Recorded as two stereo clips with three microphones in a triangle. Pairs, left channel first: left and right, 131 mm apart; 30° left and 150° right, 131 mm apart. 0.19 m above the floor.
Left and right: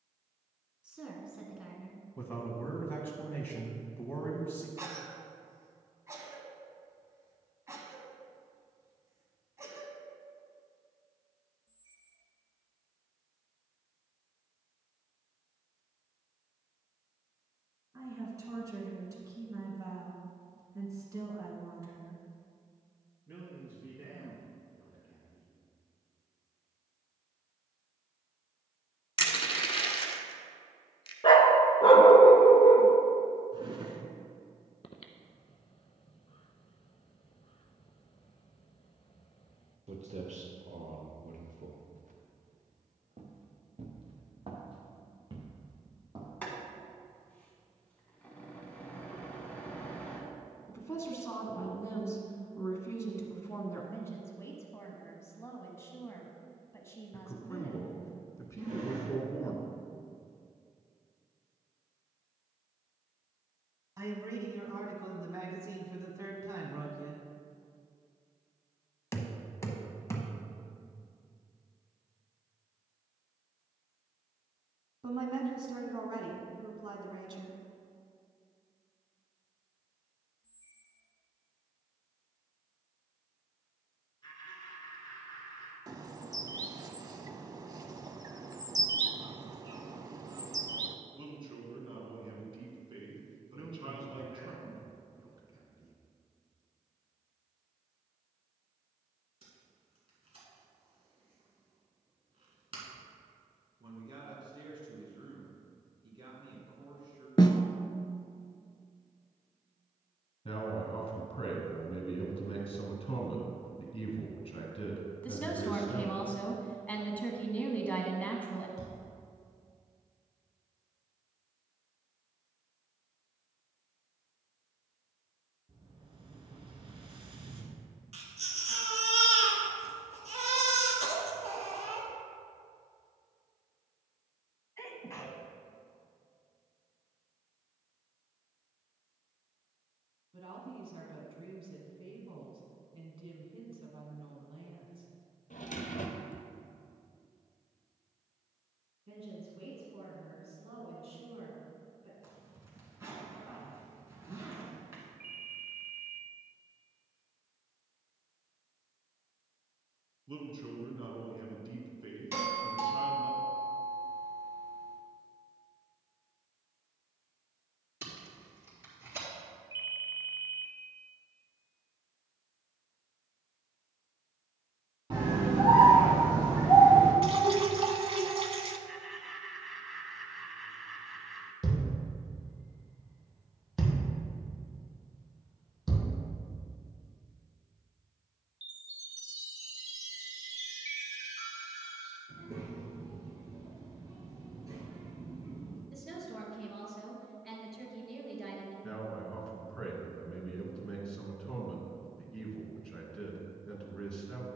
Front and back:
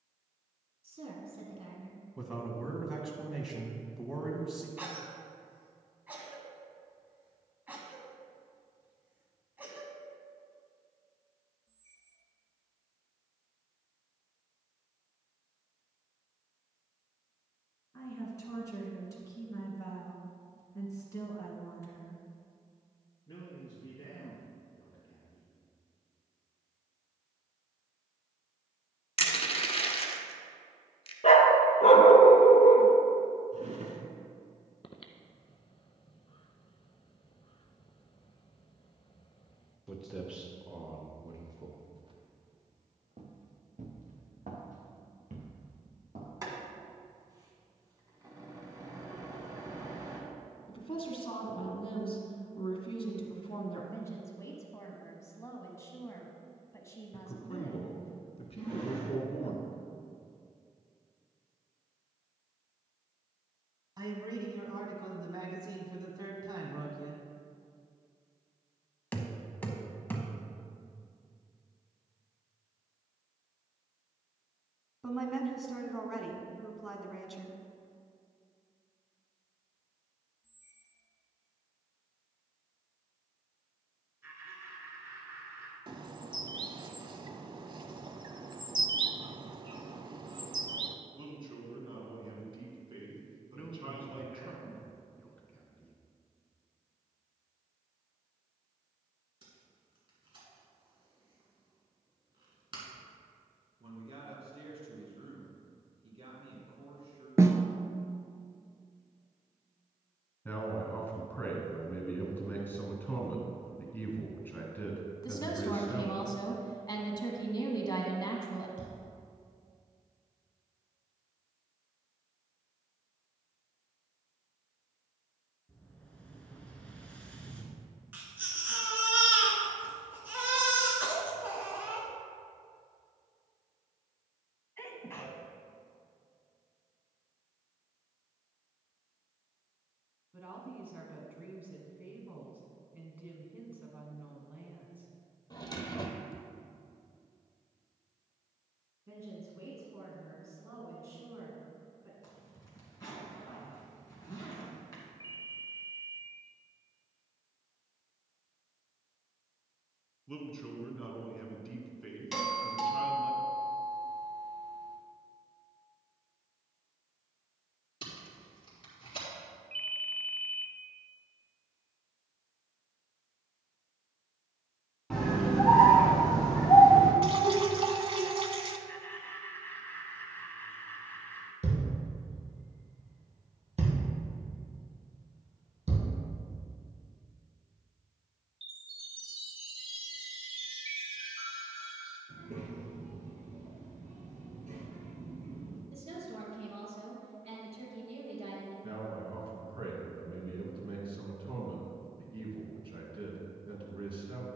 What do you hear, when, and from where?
0.8 s a woman speaking: 170° right, 2 m
2.2 s a man speaking: 130° left, 1.2 m
4.8 s a cough: 95° right, 1.3 m
11.7 s a squeak: 40° right, 0.7 m
17.9 s a woman speaking: 30° right, 2.5 m
23.3 s a man speaking: 25° right, 2.5 m
29.2 s crushing: 55° left, 1.2 m
31.2 s a dog barking: 45° left, 0.8 m
33.5 s a drawer: 135° right, 0.9 m
34.8 s breathing: 65° left, 0.6 m
39.9 s footsteps: 60° right, 2 m; by 46.3 s 145° right, 3.5 m
46.4 s boiling: 160° left, 1.7 m
50.7 s a woman speaking: 35° left, 1.4 m
53.9 s a woman speaking: 55° left, 1.3 m
57.1 s a man speaking: 30° left, 1.5 m
58.6 s a drawer: 95° right, 3 m
64.0 s a man speaking: 130° right, 1.7 m
69.1 s knocking: 80° left, 1.0 m
75.0 s a woman speaking: 60° right, 1.4 m
80.4 s a squeak: 40° left, 1.1 m
84.2 s laughter: 140° left, 2.5 m
85.9 s a bird: 130° right, 0.6 m
91.2 s a man speaking: 120° right, 2.5 m
93.5 s a man speaking: 45° right, 1.8 m
99.4 s tape being pulled: 110° right, 3 m
103.8 s a man speaking: 130° right, 2.5 m
107.4 s a snare drum: 145° left, 0.6 m
110.5 s a man speaking: 100° left, 1.8 m
115.2 s a woman speaking: 25° left, 1.3 m
118.8 s a thud: 150° right, 3 m
125.7 s an explosion: 50° right, 1.3 m
128.1 s a baby crying: 75° right, 1.9 m
134.8 s a sneeze: 70° left, 1.1 m
140.3 s a woman speaking: 80° right, 1.9 m
145.5 s a drawer: 90° left, 1.2 m
149.1 s a woman speaking: 90° right, 2 m
152.2 s a zipper: 25° right, 2.5 m
155.2 s a ringtone: 10° right, 1.0 m
160.3 s a man speaking: 55° right, 1.7 m
162.3 s a doorbell: 65° right, 1.9 m
168.0 s tape being pulled: 20° right, 3.5 m
169.7 s a ringtone: 45° right, 0.6 m
175.1 s a scream: 55° right, 1.6 m
177.2 s dripping: 120° right, 0.6 m
178.9 s laughter: straight ahead, 1.0 m
181.6 s a thud: straight behind, 2 m
188.6 s a chime: 110° right, 2.5 m
192.3 s a child speaking: 150° right, 2.5 m
195.9 s a woman speaking: straight behind, 3 m
198.8 s a man speaking: 170° left, 2 m